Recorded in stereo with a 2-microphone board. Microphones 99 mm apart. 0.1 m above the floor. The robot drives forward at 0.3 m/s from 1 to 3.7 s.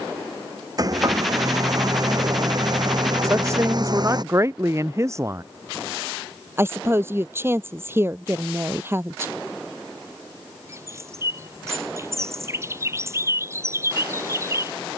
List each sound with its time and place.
0.8 s a hair dryer: 40° right (ahead or behind); by 4.2 s 45° right (ahead or behind)
3.2 s a woman speaking: 30° right (ahead or behind)
6.6 s a woman speaking: 25° right (ahead or behind)
10.7 s a bird: 30° right (ahead or behind)